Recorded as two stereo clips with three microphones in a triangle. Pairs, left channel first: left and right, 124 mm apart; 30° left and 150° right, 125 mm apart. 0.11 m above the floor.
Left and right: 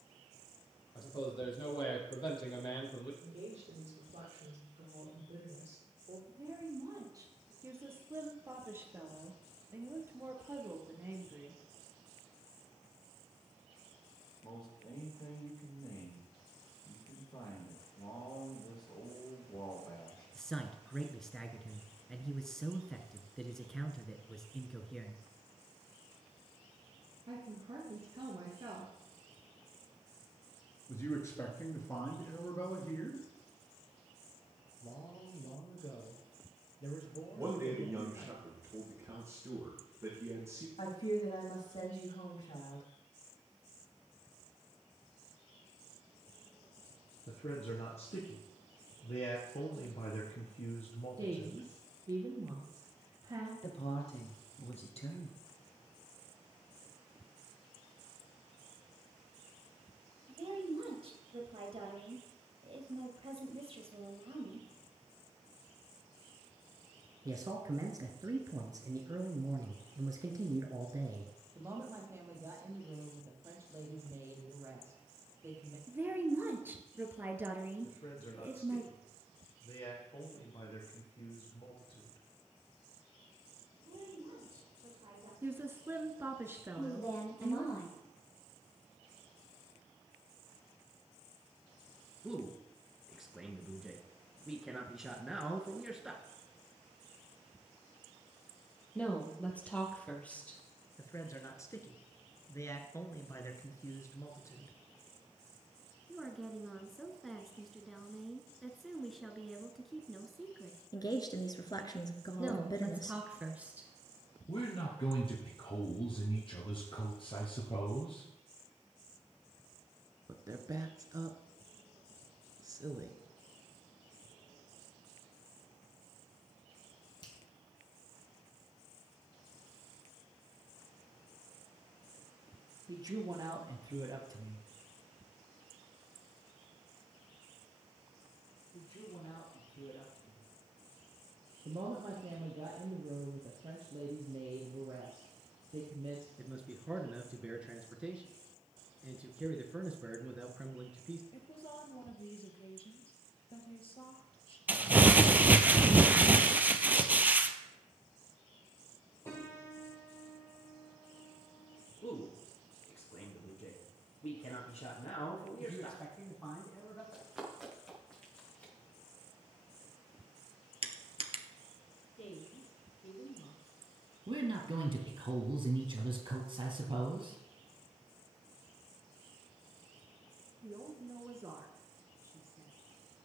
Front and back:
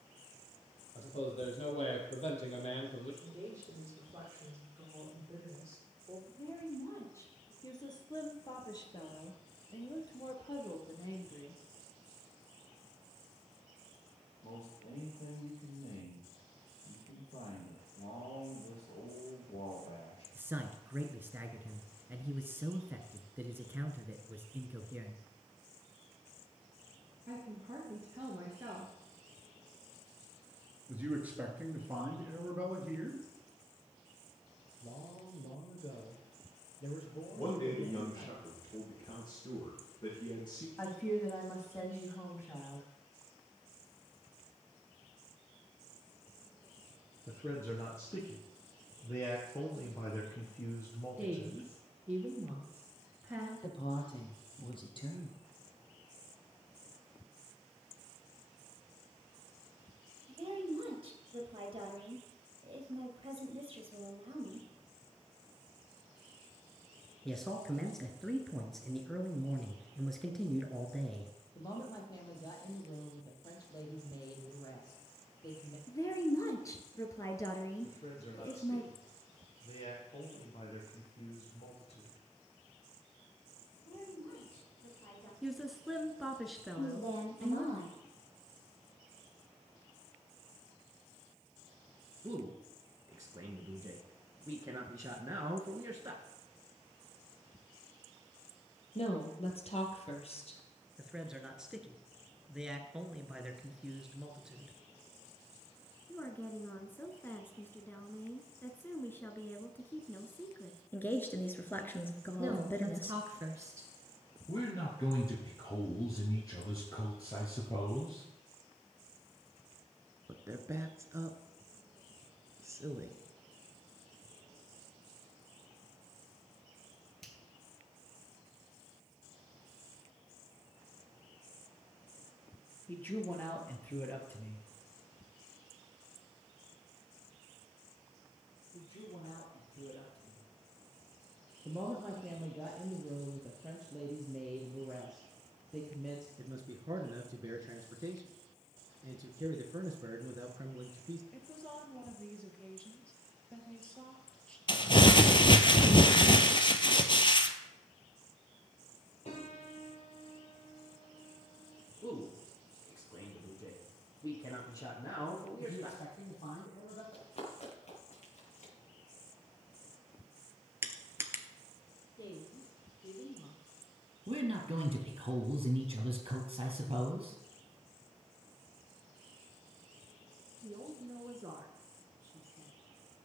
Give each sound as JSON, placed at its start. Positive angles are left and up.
{"t": 0.9, "sound": "a man speaking", "azimuth_deg": 45, "distance_m": 3.5}
{"t": 3.2, "sound": "a woman speaking", "azimuth_deg": -85, "distance_m": 5.0}
{"t": 6.3, "sound": "a woman speaking", "azimuth_deg": -35, "distance_m": 3.0}
{"t": 7.6, "sound": "a woman speaking", "azimuth_deg": -25, "distance_m": 2.0}
{"t": 14.4, "sound": "a man speaking", "azimuth_deg": 45, "distance_m": 5.0}
{"t": 20.4, "sound": "a man speaking", "azimuth_deg": 165, "distance_m": 1.2}
{"t": 27.3, "sound": "a woman speaking", "azimuth_deg": -85, "distance_m": 2.5}
{"t": 30.9, "sound": "a man speaking", "azimuth_deg": 140, "distance_m": 2.0}
{"t": 34.8, "sound": "a man speaking", "azimuth_deg": 55, "distance_m": 3.0}
{"t": 37.4, "sound": "a man speaking", "azimuth_deg": -25, "distance_m": 5.5}
{"t": 40.8, "sound": "a woman speaking", "azimuth_deg": 95, "distance_m": 5.5}
{"t": 47.3, "sound": "a man speaking", "azimuth_deg": 90, "distance_m": 2.5}
{"t": 51.2, "sound": "a woman speaking", "azimuth_deg": -90, "distance_m": 2.0}
{"t": 53.6, "sound": "a woman speaking", "azimuth_deg": 70, "distance_m": 3.0}
{"t": 60.3, "sound": "a woman speaking", "azimuth_deg": -115, "distance_m": 2.5}
{"t": 67.2, "sound": "a man speaking", "azimuth_deg": -55, "distance_m": 1.5}
{"t": 71.5, "sound": "a woman speaking", "azimuth_deg": -25, "distance_m": 3.0}
{"t": 75.9, "sound": "a woman speaking", "azimuth_deg": -25, "distance_m": 1.5}
{"t": 77.8, "sound": "a man speaking", "azimuth_deg": 55, "distance_m": 5.0}
{"t": 83.8, "sound": "a woman speaking", "azimuth_deg": -45, "distance_m": 6.5}
{"t": 85.4, "sound": "a woman speaking", "azimuth_deg": -60, "distance_m": 1.1}
{"t": 86.8, "sound": "a woman speaking", "azimuth_deg": 35, "distance_m": 4.0}
{"t": 92.2, "sound": "a man speaking", "azimuth_deg": 180, "distance_m": 1.3}
{"t": 99.0, "sound": "a woman speaking", "azimuth_deg": 15, "distance_m": 2.0}
{"t": 101.0, "sound": "a man speaking", "azimuth_deg": 130, "distance_m": 1.5}
{"t": 106.1, "sound": "a woman speaking", "azimuth_deg": 5, "distance_m": 1.1}
{"t": 110.9, "sound": "a woman speaking", "azimuth_deg": 90, "distance_m": 1.3}
{"t": 112.4, "sound": "a woman speaking", "azimuth_deg": -150, "distance_m": 1.3}
{"t": 114.5, "sound": "a man speaking", "azimuth_deg": 80, "distance_m": 2.0}
{"t": 120.3, "sound": "a woman speaking", "azimuth_deg": -110, "distance_m": 1.2}
{"t": 127.2, "sound": "a finger snap", "azimuth_deg": 115, "distance_m": 1.8}
{"t": 132.9, "sound": "a man speaking", "azimuth_deg": -40, "distance_m": 2.0}
{"t": 138.7, "sound": "a man speaking", "azimuth_deg": 60, "distance_m": 5.0}
{"t": 141.7, "sound": "a woman speaking", "azimuth_deg": -65, "distance_m": 1.8}
{"t": 146.4, "sound": "a man speaking", "azimuth_deg": -160, "distance_m": 1.2}
{"t": 151.3, "sound": "a woman speaking", "azimuth_deg": 105, "distance_m": 2.5}
{"t": 154.7, "sound": "crumpling", "azimuth_deg": -15, "distance_m": 0.7}
{"t": 159.2, "sound": "a piano", "azimuth_deg": 25, "distance_m": 3.5}
{"t": 162.0, "sound": "a man speaking", "azimuth_deg": 85, "distance_m": 2.5}
{"t": 165.6, "sound": "a man speaking", "azimuth_deg": 10, "distance_m": 4.5}
{"t": 167.1, "sound": "running footsteps", "azimuth_deg": -10, "distance_m": 4.5}
{"t": 170.8, "sound": "crushing", "azimuth_deg": -85, "distance_m": 1.0}
{"t": 172.2, "sound": "a woman speaking", "azimuth_deg": 80, "distance_m": 3.0}
{"t": 174.3, "sound": "a man speaking", "azimuth_deg": -125, "distance_m": 2.5}
{"t": 180.6, "sound": "a woman speaking", "azimuth_deg": -120, "distance_m": 1.7}